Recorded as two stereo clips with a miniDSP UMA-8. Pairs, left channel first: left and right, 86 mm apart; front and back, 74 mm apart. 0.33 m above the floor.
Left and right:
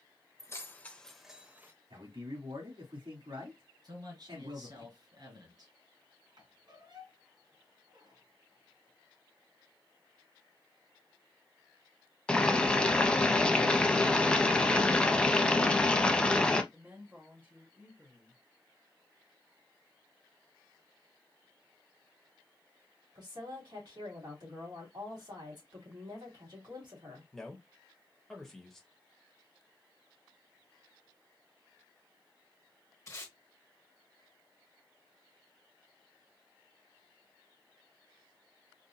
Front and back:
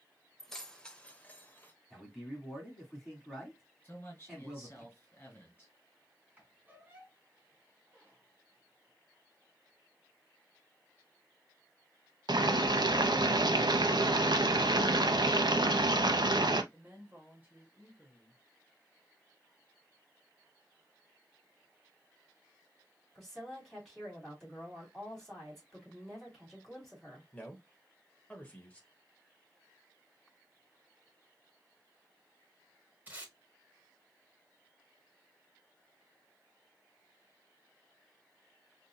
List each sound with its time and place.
0.4 s keys jangling: 85° left, 0.7 m; by 1.7 s 45° right, 0.7 m
1.9 s a man speaking: 85° right, 2.5 m
3.8 s a man speaking: 60° right, 3 m
6.4 s a squeak: 115° right, 2 m
12.3 s boiling: 170° left, 0.6 m
16.7 s a woman speaking: 140° right, 1.1 m
23.1 s a woman speaking: 85° right, 2.5 m
27.3 s a man speaking: 15° left, 0.9 m
33.1 s tape being pulled: 130° left, 1.4 m